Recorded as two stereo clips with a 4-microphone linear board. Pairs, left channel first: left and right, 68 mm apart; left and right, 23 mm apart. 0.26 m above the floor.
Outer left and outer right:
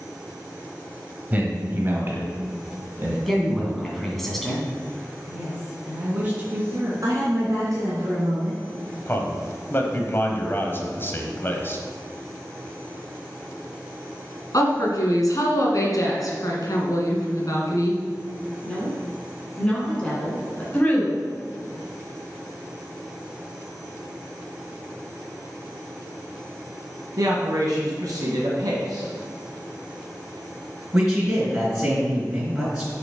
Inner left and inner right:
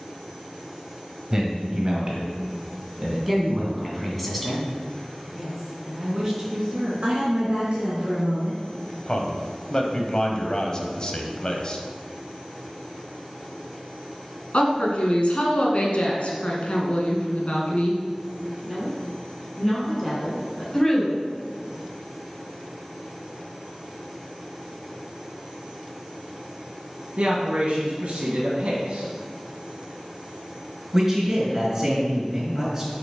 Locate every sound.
1.3 s a man speaking: 25° right (ahead or behind), 1.2 m; by 3.2 s 30° right (ahead or behind), 2.5 m
3.3 s a woman speaking: 5° left (ahead or behind), 2.0 m
5.3 s a woman speaking: 25° right (ahead or behind), 3 m
7.0 s a woman speaking: 55° right (ahead or behind), 2.5 m
9.1 s a man speaking: 35° left (ahead or behind), 1.2 m
14.5 s a woman speaking: 60° left (ahead or behind), 2 m
18.6 s a woman speaking: 15° left (ahead or behind), 3 m
20.7 s a woman speaking: 25° left (ahead or behind), 2 m
27.2 s a man speaking: 50° right (ahead or behind), 1.7 m
30.9 s a man speaking: 10° right (ahead or behind), 2.5 m